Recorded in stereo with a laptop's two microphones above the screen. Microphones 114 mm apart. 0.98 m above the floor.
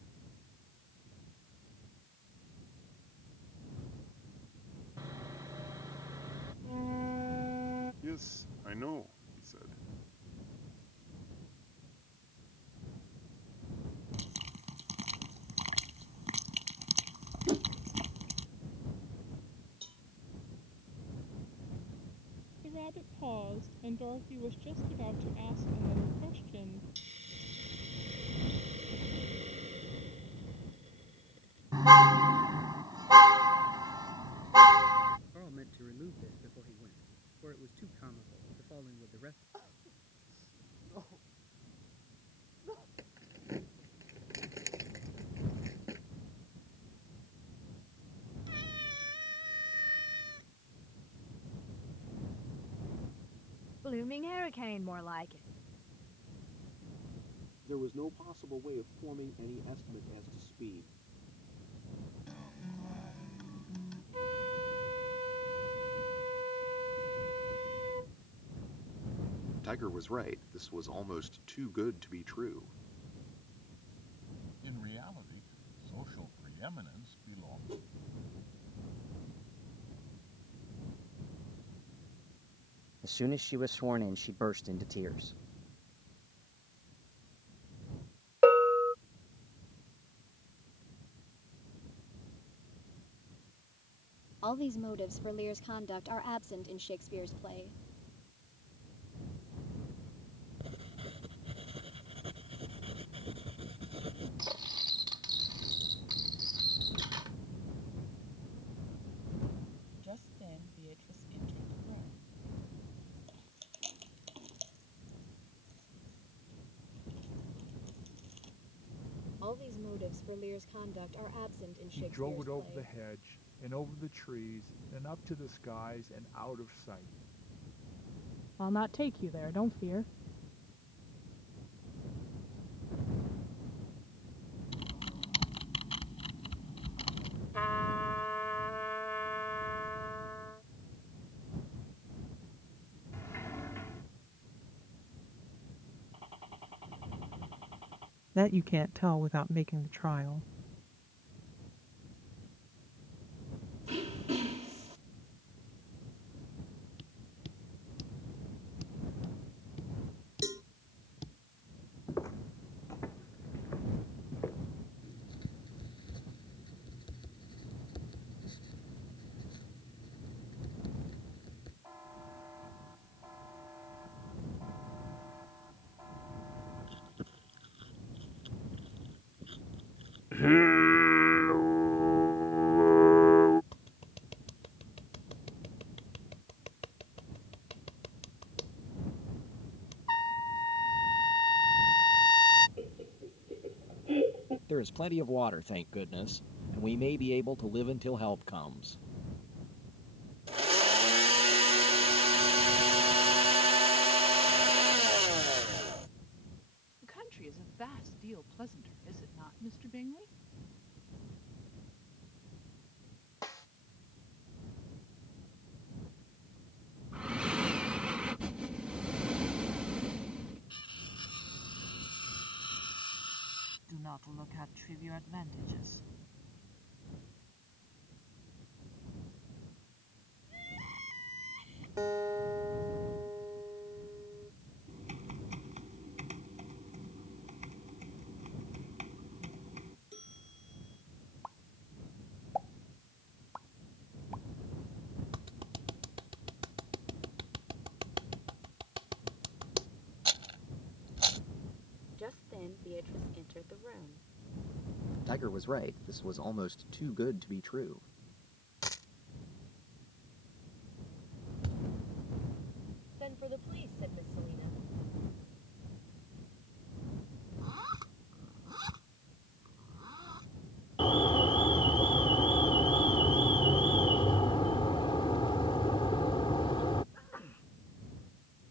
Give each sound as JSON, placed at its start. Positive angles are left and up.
{"t": 5.0, "sound": "sawing", "side_deg": -30}
{"t": 6.6, "sound": "a flute", "side_deg": -85}
{"t": 8.0, "sound": "a man speaking", "side_deg": -25}
{"t": 14.1, "sound": "dripping", "side_deg": -75}
{"t": 17.5, "sound": "a whoosh", "side_deg": -45}
{"t": 19.8, "sound": "a cowbell", "side_deg": -55}
{"t": 22.6, "sound": "a woman speaking", "side_deg": -80}
{"t": 26.9, "sound": "a hiss", "side_deg": -75}
{"t": 31.7, "sound": "a car horn", "side_deg": -35}
{"t": 35.3, "sound": "a man speaking", "side_deg": -15}
{"t": 39.5, "sound": "crying", "side_deg": -25}
{"t": 43.0, "sound": "keys jangling", "side_deg": -30}
{"t": 48.5, "sound": "a cat meowing", "side_deg": -45}
{"t": 53.8, "sound": "a woman speaking", "side_deg": 15}
{"t": 57.6, "sound": "a man speaking", "side_deg": -70}
{"t": 62.3, "sound": "a guitar", "side_deg": 5}
{"t": 64.1, "sound": "a flute", "side_deg": -60}
{"t": 69.6, "sound": "a man speaking", "side_deg": -5}
{"t": 74.6, "sound": "a man speaking", "side_deg": -40}
{"t": 77.7, "sound": "a whoosh", "side_deg": -65}
{"t": 83.0, "sound": "a man speaking", "side_deg": -35}
{"t": 88.4, "sound": "a bell", "side_deg": -20}
{"t": 94.4, "sound": "a woman speaking", "side_deg": 55}
{"t": 100.6, "sound": "writing", "side_deg": -55}
{"t": 104.4, "sound": "cutlery clinking", "side_deg": -35}
{"t": 110.0, "sound": "a woman speaking", "side_deg": -70}
{"t": 113.3, "sound": "chewing", "side_deg": -60}
{"t": 119.4, "sound": "a woman speaking", "side_deg": -75}
{"t": 122.0, "sound": "a man speaking", "side_deg": 25}
{"t": 128.6, "sound": "a woman speaking", "side_deg": 35}
{"t": 134.7, "sound": "typing on a keyboard", "side_deg": 60}
{"t": 137.5, "sound": "a trumpet", "side_deg": 15}
{"t": 143.1, "sound": "a sliding door", "side_deg": 25}
{"t": 146.1, "sound": "a gunshot", "side_deg": -60}
{"t": 148.3, "sound": "a woman speaking", "side_deg": -20}
{"t": 153.9, "sound": "throat clearing", "side_deg": -70}
{"t": 157.0, "sound": "tapping", "side_deg": 70}
{"t": 160.4, "sound": "a cowbell", "side_deg": -30}
{"t": 162.1, "sound": "footsteps", "side_deg": 30}
{"t": 165.0, "sound": "writing", "side_deg": 45}
{"t": 171.8, "sound": "a buzzer", "side_deg": -25}
{"t": 176.9, "sound": "chewing", "side_deg": -55}
{"t": 180.3, "sound": "singing", "side_deg": 20}
{"t": 183.7, "sound": "a clap", "side_deg": 70}
{"t": 190.1, "sound": "a trumpet", "side_deg": 40}
{"t": 192.8, "sound": "laughter", "side_deg": -75}
{"t": 194.7, "sound": "a man speaking", "side_deg": 60}
{"t": 200.5, "sound": "a blender", "side_deg": -60}
{"t": 207.0, "sound": "a woman speaking", "side_deg": 5}
{"t": 213.4, "sound": "a snare drum", "side_deg": 30}
{"t": 217.1, "sound": "breathing", "side_deg": -10}
{"t": 220.7, "sound": "cutlery clinking", "side_deg": 45}
{"t": 223.9, "sound": "a woman speaking", "side_deg": -20}
{"t": 230.5, "sound": "crying", "side_deg": -80}
{"t": 232.0, "sound": "a guitar", "side_deg": -30}
{"t": 234.9, "sound": "typing on a keyboard", "side_deg": -85}
{"t": 240.1, "sound": "a bell", "side_deg": -70}
{"t": 241.4, "sound": "a pop", "side_deg": 5}
{"t": 245.3, "sound": "a clap", "side_deg": -50}
{"t": 250.2, "sound": "a rattle", "side_deg": -50}
{"t": 252.2, "sound": "a woman speaking", "side_deg": -10}
{"t": 255.3, "sound": "a man speaking", "side_deg": 40}
{"t": 258.8, "sound": "a dropped coin", "side_deg": 30}
{"t": 261.6, "sound": "a thud", "side_deg": -50}
{"t": 263.2, "sound": "a woman speaking", "side_deg": -70}
{"t": 267.6, "sound": "a zipper", "side_deg": -40}
{"t": 271.0, "sound": "an alarm", "side_deg": 50}
{"t": 277.1, "sound": "a sneeze", "side_deg": 20}